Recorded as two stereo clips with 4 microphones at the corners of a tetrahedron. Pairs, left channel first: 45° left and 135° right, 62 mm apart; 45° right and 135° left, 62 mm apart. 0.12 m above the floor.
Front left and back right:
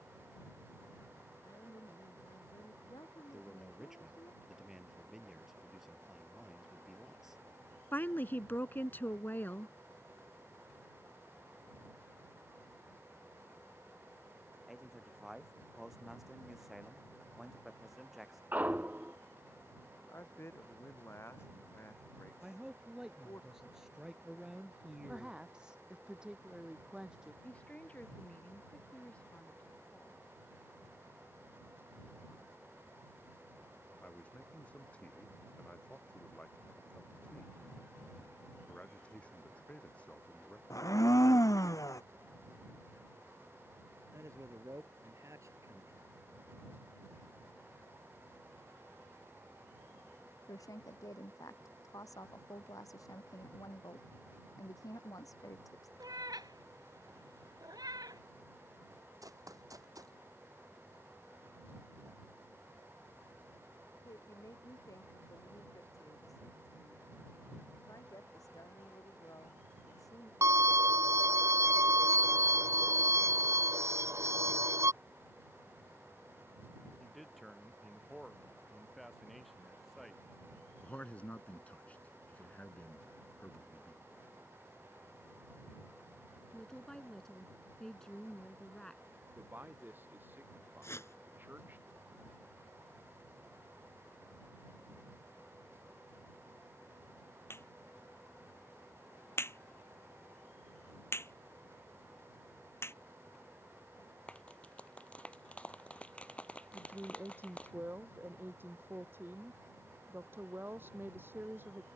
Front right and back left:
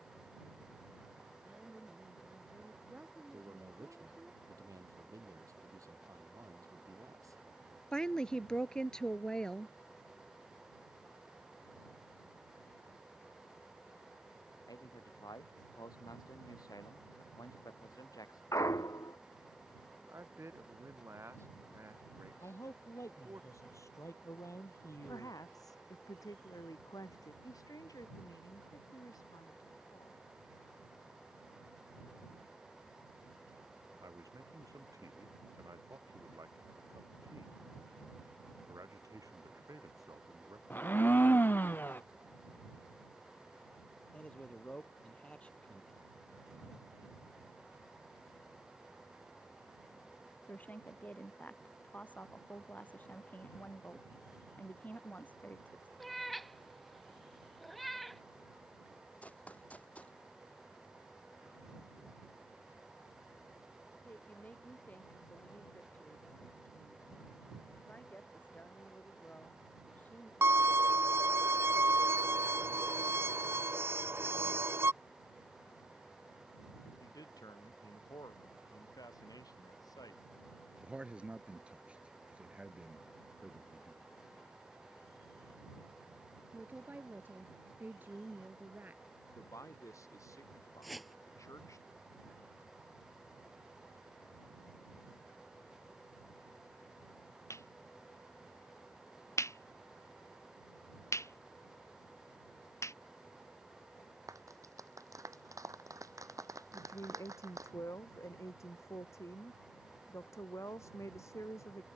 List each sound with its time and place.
1.4 s a woman speaking: 65° left
3.3 s a man speaking: 145° left
7.9 s a woman speaking: 25° left
14.7 s a man speaking: 50° right
18.5 s a clunk: 75° right
20.1 s a man speaking: 90° left
22.4 s a man speaking: 55° right
25.1 s a woman speaking: 60° right
27.4 s a woman speaking: 25° right
34.0 s a man speaking: 115° left
40.7 s a blender: 15° left
44.1 s a man speaking: 115° right
50.5 s a woman speaking: 20° left
56.0 s a cat meowing: 135° right
59.2 s running footsteps: 115° right
64.0 s a woman speaking: 20° left
70.4 s a violin: 175° right
77.0 s a man speaking: 45° right
80.8 s a man speaking: 85° left
86.5 s a woman speaking: 115° left
89.3 s a man speaking: 80° right
90.8 s a whoosh: 45° left
97.5 s a clap: 5° right
104.3 s a clap: 115° left
106.7 s a woman speaking: 85° right